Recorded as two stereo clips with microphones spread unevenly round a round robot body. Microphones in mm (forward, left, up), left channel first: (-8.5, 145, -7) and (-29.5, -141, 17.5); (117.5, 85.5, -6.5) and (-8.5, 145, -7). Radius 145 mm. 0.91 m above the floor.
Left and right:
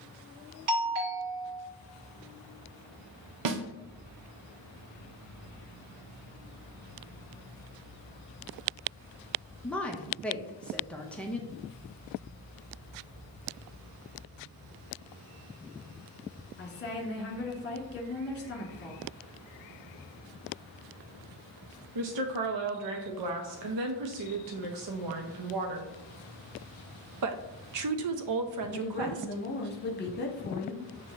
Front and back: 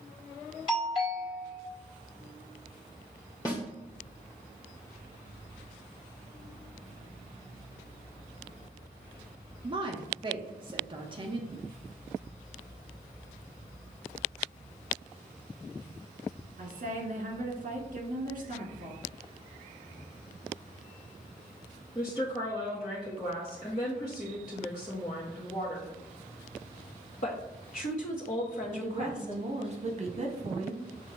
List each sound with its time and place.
0.7 s a doorbell: 80° right, 2 m
3.5 s a snare drum: 100° right, 0.8 m
9.6 s a woman speaking: 160° left, 0.6 m
16.6 s a woman speaking: 140° left, 1.6 m
21.9 s a woman speaking: 100° right, 0.7 m
27.2 s a woman speaking: 70° right, 0.5 m
28.7 s a woman speaking: 130° left, 1.3 m